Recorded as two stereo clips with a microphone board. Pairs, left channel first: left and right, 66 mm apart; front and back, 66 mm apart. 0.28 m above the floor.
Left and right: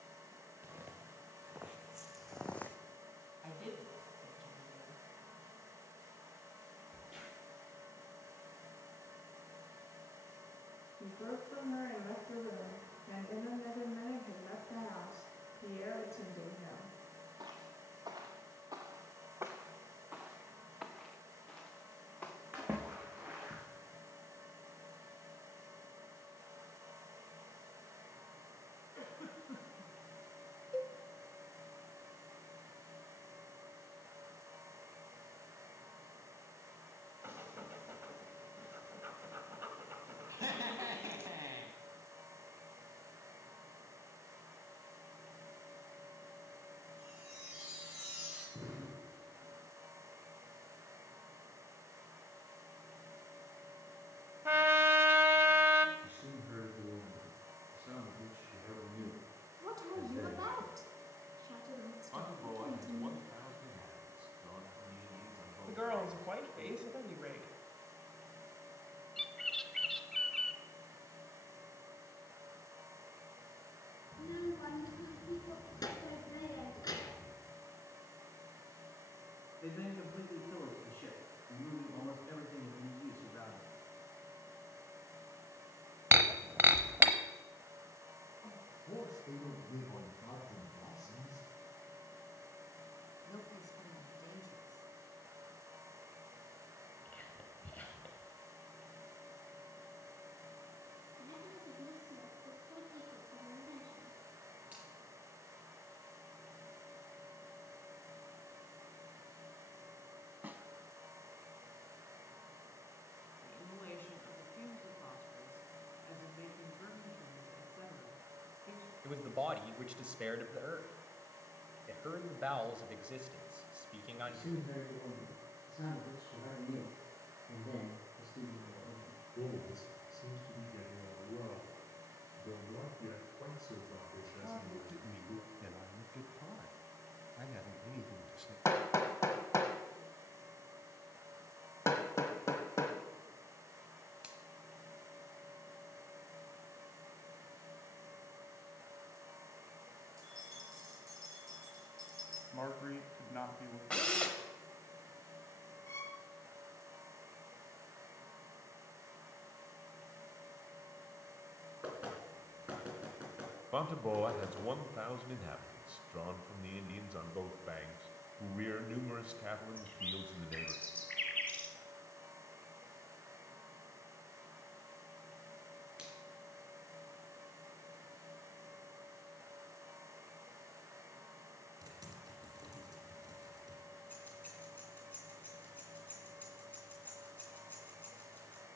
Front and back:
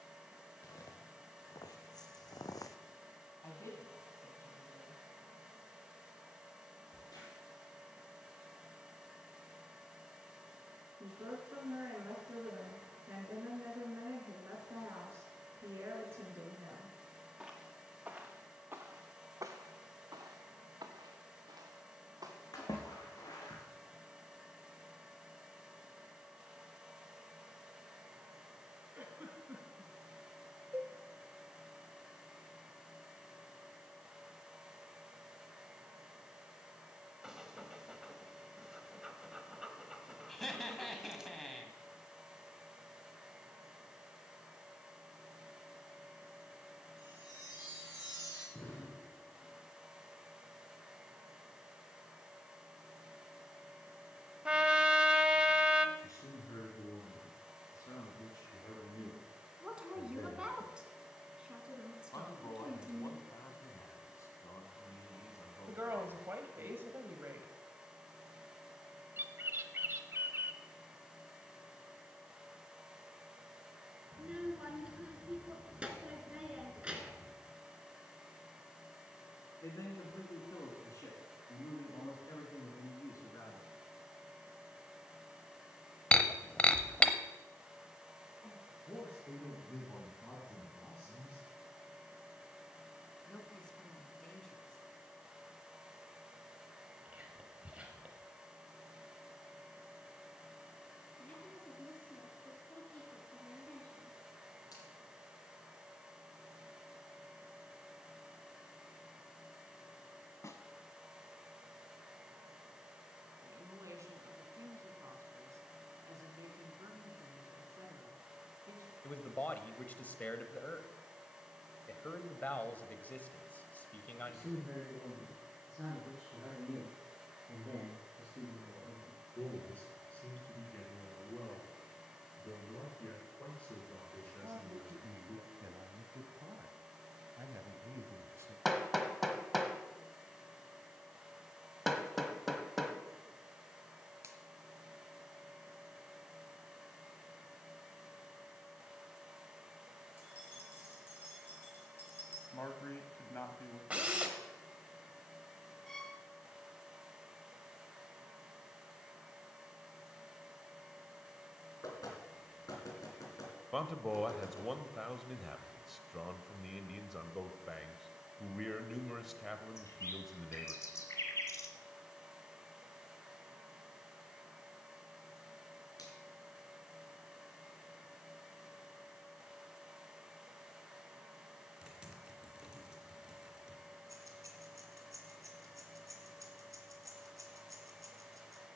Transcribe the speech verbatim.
I did get candy. He broke from her and left the room, and in another minute had left the house, Pierre attending him. What are you about? Shouted Winston, Hunter Roy looking at has him. one thousand hands, known for meanies on both The girl's legs, white face feet. at any rate. No one could keep up to Sophia. They've been completely filled to the ship, removing almost everything of any use or value. Of course they don't live on buds and blossoms. No place for men. Dangerous. The happiness of Miss Smith is quite equal to her invention. The inhalation of the fumes of phosphorus, as in making burning kindled, et cetera. It was the body which despaired of the earth. It heard the bowels of existence speaking on. She soon heard the organ, the sound of which she hardly knew, and then the studio door opened. Boris seems to be getting on well, though not yet quite so doggish as I he looked was. at me, and I looked at Pi. I hadn't anything to say. Marguerite could not be with her. Fonteboa has one thousand inhabitants, drawn from the Indians on both banks, who rear numerous cattle in the fields in the neighborhood.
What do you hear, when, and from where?
0.6 s footsteps: 35° right, 2 m; by 2.8 s 30° left, 0.9 m
3.4 s a woman speaking: 10° right, 1.9 m
6.9 s a crack: 15° right, 6.5 m
11.0 s a woman speaking: 130° left, 4 m
17.4 s footsteps: 100° right, 2.5 m; by 22.3 s 155° left, 2.5 m
22.5 s a splash: 25° right, 3 m
28.9 s a giggle: 125° left, 2 m
30.7 s a cowbell: 150° left, 1.2 m
37.2 s breathing: 105° right, 1.1 m
40.3 s laughter: 85° right, 2 m
47.0 s a chime: 25° right, 6.5 m
48.5 s an explosion: 55° right, 3.5 m
54.5 s a trumpet: 115° right, 0.9 m
56.0 s a man speaking: 30° right, 4.5 m
59.6 s a woman speaking: 105° right, 2 m
62.1 s a man speaking: 25° right, 2.5 m
65.7 s a woman speaking: 155° right, 1.4 m
69.2 s a bird: 170° left, 0.7 m
74.1 s a child speaking: 105° left, 2.5 m
79.6 s a man speaking: 30° left, 4 m
86.1 s breaking glass: 60° right, 0.9 m
88.4 s a man speaking: 75° left, 2.5 m
93.2 s a woman speaking: 75° left, 2.5 m
97.0 s whispering: 125° left, 1.1 m
101.2 s a woman speaking: 70° right, 6 m
104.7 s a finger snap: 20° right, 6 m
110.4 s a snare drum: 30° right, 1.2 m
113.4 s a woman speaking: 145° left, 2.5 m
119.0 s a man speaking: 35° right, 1.0 m
124.2 s a man speaking: 90° left, 3 m
129.3 s a man speaking: 70° left, 4 m
134.4 s a man speaking: 170° right, 1.4 m
138.7 s hammering: 90° left, 1.3 m
144.2 s a finger snap: 160° right, 1.3 m
150.2 s keys jangling: 55° right, 4 m
152.5 s a man speaking: 45° left, 1.4 m
153.9 s a drill: 140° left, 1.6 m
155.9 s a violin: 75° left, 1.1 m
161.8 s knocking: 20° right, 3 m
163.7 s a man speaking: 100° right, 0.9 m
169.8 s a bird: 25° left, 2.0 m
176.0 s a finger snap: 15° right, 3.5 m
181.8 s typing on a keyboard: 100° right, 2.5 m
184.1 s keys jangling: 150° left, 2.5 m